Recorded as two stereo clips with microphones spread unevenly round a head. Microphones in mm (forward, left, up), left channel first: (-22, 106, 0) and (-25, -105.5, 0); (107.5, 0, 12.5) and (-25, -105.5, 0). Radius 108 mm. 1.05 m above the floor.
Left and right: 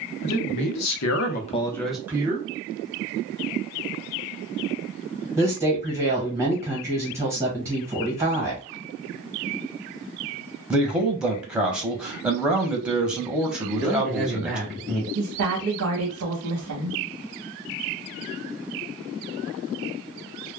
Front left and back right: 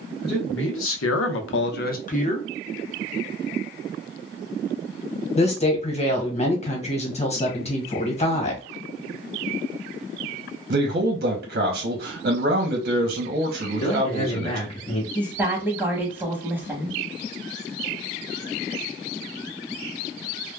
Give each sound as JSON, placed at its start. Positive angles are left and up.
{"t": 0.2, "sound": "a man speaking", "azimuth_deg": 90, "distance_m": 1.0}
{"t": 5.4, "sound": "a woman speaking", "azimuth_deg": -15, "distance_m": 1.3}
{"t": 10.7, "sound": "a man speaking", "azimuth_deg": -175, "distance_m": 0.9}
{"t": 13.8, "sound": "a man speaking", "azimuth_deg": -5, "distance_m": 0.9}
{"t": 15.2, "sound": "a woman speaking", "azimuth_deg": -65, "distance_m": 1.0}